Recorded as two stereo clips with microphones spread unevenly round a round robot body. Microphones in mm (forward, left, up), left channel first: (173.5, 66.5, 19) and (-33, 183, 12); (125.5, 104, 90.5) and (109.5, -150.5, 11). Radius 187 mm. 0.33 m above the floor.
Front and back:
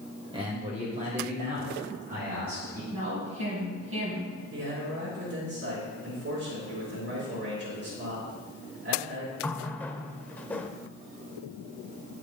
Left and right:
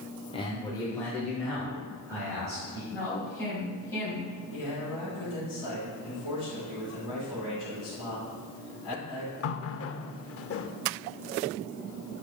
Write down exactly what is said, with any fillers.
And what do you plan to do now? I asked. No, him, him. He had arrived within sight, and fortunately within rifle range of the spot. At that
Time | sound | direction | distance
0.3 | a man speaking | 170° left | 1.0 m
2.9 | a woman speaking | 175° left | 3 m
4.5 | a man speaking | 140° left | 3.5 m
9.4 | a running tap | 55° left | 0.6 m